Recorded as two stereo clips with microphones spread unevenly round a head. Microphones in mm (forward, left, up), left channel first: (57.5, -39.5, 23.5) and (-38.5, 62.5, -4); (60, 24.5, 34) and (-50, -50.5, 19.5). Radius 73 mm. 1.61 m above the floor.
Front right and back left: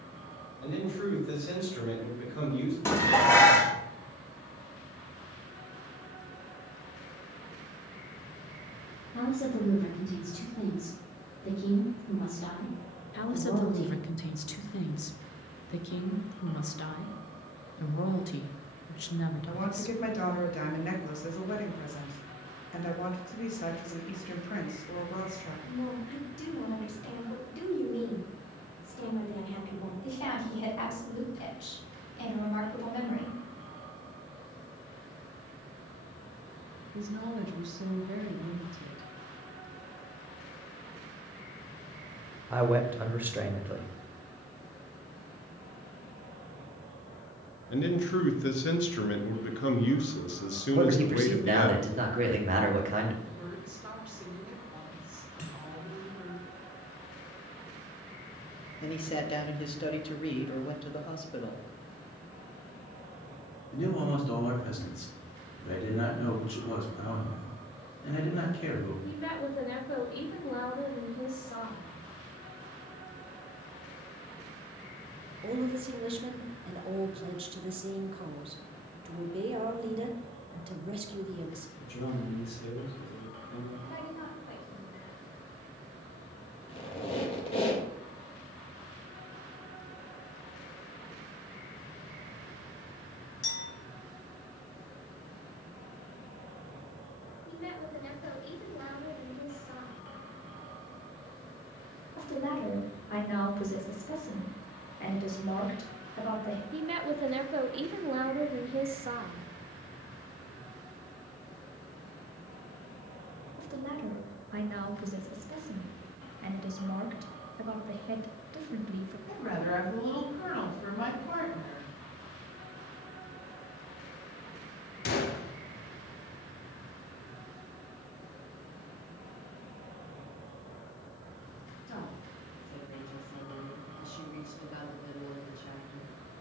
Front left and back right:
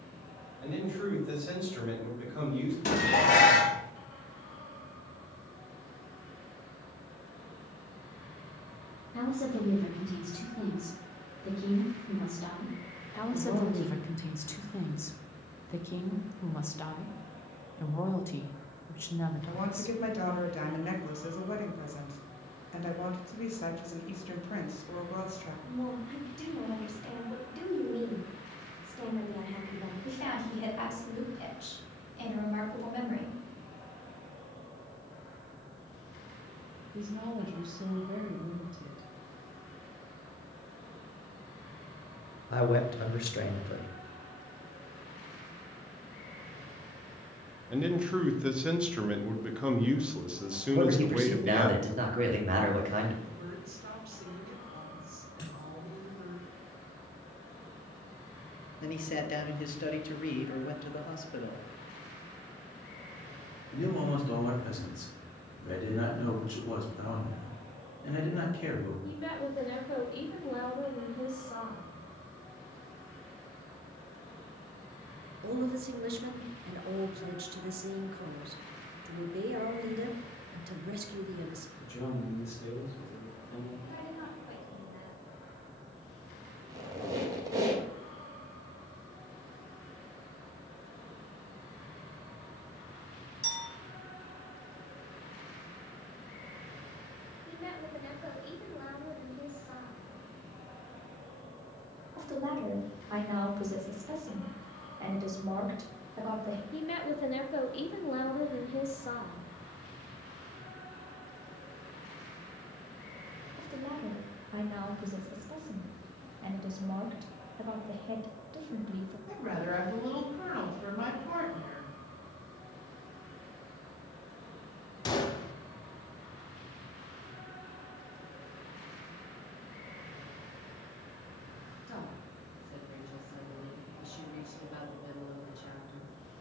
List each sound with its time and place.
0.6 s a man speaking: 60° right, 3 m
2.9 s dishes clattering: 15° left, 1.1 m
9.1 s a woman speaking: 20° right, 3 m
13.1 s a woman speaking: 40° right, 0.9 m
19.5 s a woman speaking: 10° right, 1.6 m
25.6 s a woman speaking: 50° right, 3.5 m
30.0 s a woman speaking: 10° right, 4 m
36.9 s a woman speaking: 150° left, 1.0 m
42.5 s a man speaking: 55° left, 1.2 m
47.7 s a man speaking: 65° right, 0.9 m
50.7 s a man speaking: 175° left, 1.6 m
53.2 s a woman speaking: 140° right, 2.5 m
55.4 s a dropped coin: 20° right, 3.5 m
58.8 s a man speaking: 10° left, 1.2 m
63.7 s a man speaking: 5° right, 4.5 m
69.0 s a woman speaking: 25° right, 3.5 m
75.4 s a woman speaking: 170° right, 1.0 m
81.8 s a man speaking: 35° right, 4 m
83.8 s a woman speaking: 30° right, 4.5 m
86.7 s a squeak: 80° right, 1.2 m
93.4 s a clink: 50° right, 4 m
97.5 s a woman speaking: 45° right, 4 m
102.2 s a woman speaking: 80° right, 2.5 m
106.7 s a woman speaking: 80° left, 0.9 m
113.6 s a woman speaking: 155° left, 1.4 m
119.3 s a woman speaking: 30° right, 3.5 m
125.0 s a gunshot: 30° right, 0.7 m
131.9 s a woman speaking: 15° right, 3 m